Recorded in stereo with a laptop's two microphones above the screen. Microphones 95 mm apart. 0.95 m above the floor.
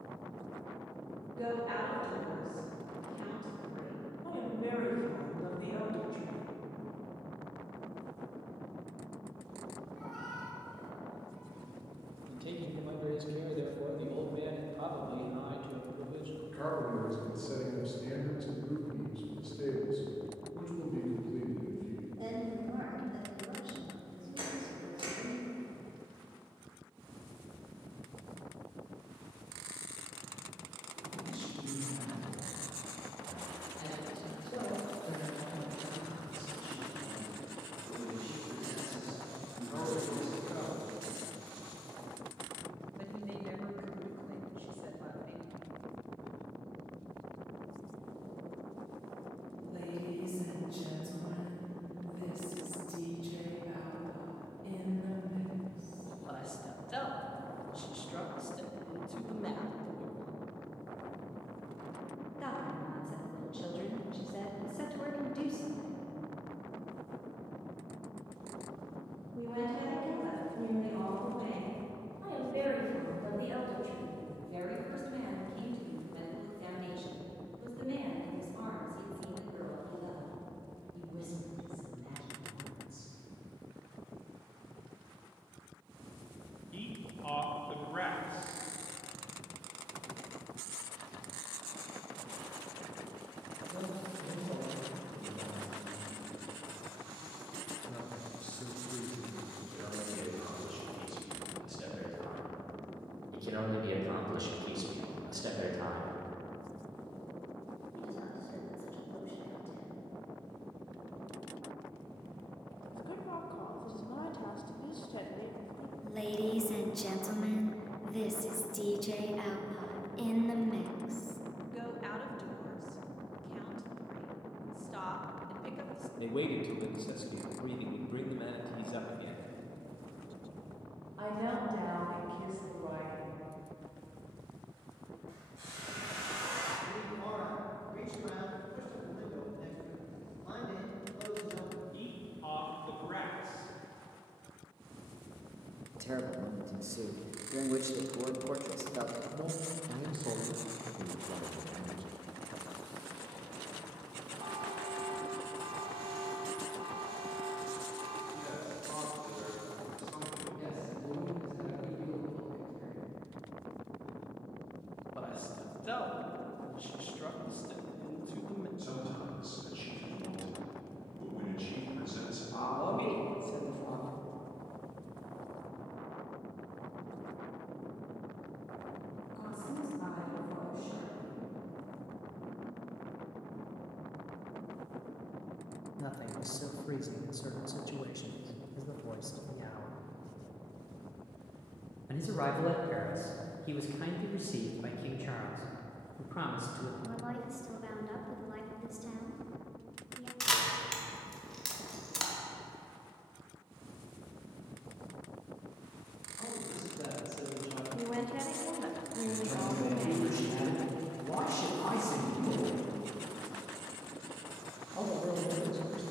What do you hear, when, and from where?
1.4 s a woman speaking: 45° right (ahead or behind), 1.1 m
4.2 s a woman speaking: 50° left (ahead or behind), 1.2 m
9.9 s a cat meowing: centre (ahead or behind), 0.9 m
12.3 s a man speaking: 60° right (ahead or behind), 0.8 m
16.5 s a man speaking: 5° left (ahead or behind), 1.3 m
22.2 s a woman speaking: 50° right (ahead or behind), 2 m
24.4 s a camera shutter: 60° right (ahead or behind), 1.2 m
31.0 s a man speaking: 75° right (ahead or behind), 2 m
33.8 s a man speaking: 55° left (ahead or behind), 1.4 m
35.8 s a man speaking: 25° right (ahead or behind), 1.6 m
39.7 s a man speaking: 20° left (ahead or behind), 1.0 m
43.0 s a woman speaking: 20° right (ahead or behind), 1.0 m
49.6 s a woman speaking: 70° right (ahead or behind), 1.8 m
56.3 s a man speaking: 5° left (ahead or behind), 0.6 m
62.4 s a woman speaking: 10° left (ahead or behind), 0.5 m
69.3 s a woman speaking: 55° right (ahead or behind), 0.9 m
72.2 s a woman speaking: 35° right (ahead or behind), 1.7 m
74.2 s a woman speaking: 80° right, 1.9 m
80.9 s a woman speaking: 65° right (ahead or behind), 1.7 m
86.7 s a man speaking: 15° left (ahead or behind), 0.7 m
93.7 s a man speaking: 65° right (ahead or behind), 2.5 m
97.9 s a man speaking: 15° left (ahead or behind), 0.5 m
99.6 s a man speaking: 5° right (ahead or behind), 1.5 m
103.3 s a man speaking: 45° right (ahead or behind), 1.0 m
108.0 s a woman speaking: 25° left (ahead or behind), 1.7 m
112.9 s a woman speaking: 55° left (ahead or behind), 0.6 m
116.0 s a woman speaking: centre (ahead or behind), 0.5 m
121.7 s a woman speaking: centre (ahead or behind), 0.6 m
126.2 s a man speaking: 60° left (ahead or behind), 0.5 m
131.2 s a woman speaking: 50° right (ahead or behind), 1.4 m
135.3 s a squeak: 30° right (ahead or behind), 2 m
136.8 s a man speaking: 10° left (ahead or behind), 1.9 m
141.9 s a man speaking: 40° left (ahead or behind), 0.9 m
146.0 s a man speaking: 30° right (ahead or behind), 0.6 m
149.3 s a man speaking: 65° right (ahead or behind), 0.6 m
154.4 s a buzzer: 70° right (ahead or behind), 0.6 m
158.3 s a man speaking: 5° right (ahead or behind), 1.3 m
160.6 s a man speaking: 15° left (ahead or behind), 1.8 m
165.2 s a man speaking: 15° left (ahead or behind), 0.5 m
168.8 s a man speaking: 70° right (ahead or behind), 2.5 m
172.5 s a woman speaking: 60° left (ahead or behind), 1.1 m
179.3 s a woman speaking: 45° left (ahead or behind), 1.7 m
186.0 s a man speaking: 40° left (ahead or behind), 0.6 m
192.1 s a man speaking: 25° left (ahead or behind), 0.5 m
197.0 s a woman speaking: 5° right (ahead or behind), 1.2 m
200.4 s a camera shutter: 5° left (ahead or behind), 0.7 m
206.4 s a woman speaking: 35° left (ahead or behind), 1.2 m
207.9 s a woman speaking: 15° right (ahead or behind), 0.9 m
209.2 s a man speaking: 30° left (ahead or behind), 1.3 m
214.9 s a woman speaking: centre (ahead or behind), 1.1 m